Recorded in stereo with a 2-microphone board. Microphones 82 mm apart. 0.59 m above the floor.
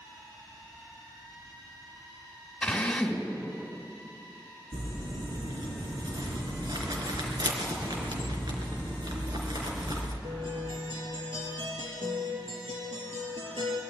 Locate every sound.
2.6 s a drill: 5° left (ahead or behind), 2.5 m
4.7 s crumpling: 60° right (ahead or behind), 3.5 m
10.2 s a guitar: 85° right, 4 m